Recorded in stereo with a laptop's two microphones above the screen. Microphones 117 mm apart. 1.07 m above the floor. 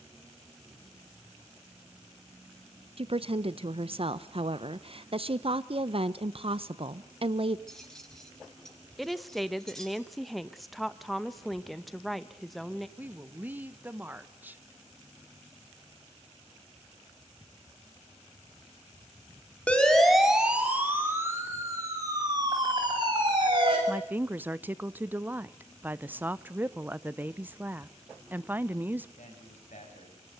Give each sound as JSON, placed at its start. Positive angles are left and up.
{"t": 3.0, "sound": "a woman speaking", "side_deg": -50, "distance_m": 0.7}
{"t": 7.7, "sound": "keys jangling", "side_deg": 0, "distance_m": 7.5}
{"t": 9.0, "sound": "a woman speaking", "side_deg": 0, "distance_m": 0.6}
{"t": 13.0, "sound": "a woman speaking", "side_deg": -15, "distance_m": 0.9}
{"t": 19.7, "sound": "a siren", "side_deg": 10, "distance_m": 3.0}
{"t": 23.9, "sound": "a woman speaking", "side_deg": -15, "distance_m": 0.5}
{"t": 29.2, "sound": "a man speaking", "side_deg": 75, "distance_m": 7.0}